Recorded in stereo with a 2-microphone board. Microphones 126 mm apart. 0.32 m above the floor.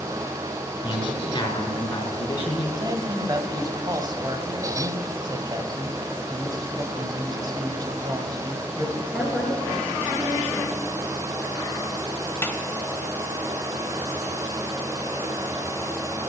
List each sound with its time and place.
0.8 s a man speaking: 35° left (ahead or behind), 3.5 m; by 2.7 s 20° left (ahead or behind), 3 m
2.8 s a man speaking: 35° right (ahead or behind), 1.9 m
9.0 s a woman speaking: 10° right (ahead or behind), 4 m
12.4 s a snare drum: 20° left (ahead or behind), 1.3 m